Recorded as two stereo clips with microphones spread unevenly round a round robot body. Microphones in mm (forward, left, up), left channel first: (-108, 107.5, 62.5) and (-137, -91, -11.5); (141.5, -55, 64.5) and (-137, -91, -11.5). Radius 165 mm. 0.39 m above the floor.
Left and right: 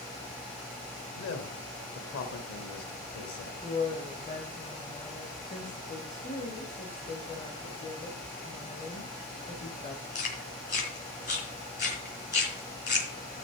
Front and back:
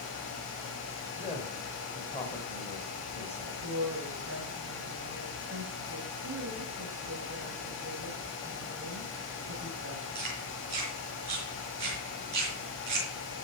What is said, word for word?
No, the pop-up thing was inside. Well, that's principle two, it says that I can give it nine,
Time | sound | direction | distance
1.2 | a man speaking | 85° left | 2 m
3.6 | a woman speaking | 145° left | 1.9 m
10.2 | chewing | 120° left | 4.5 m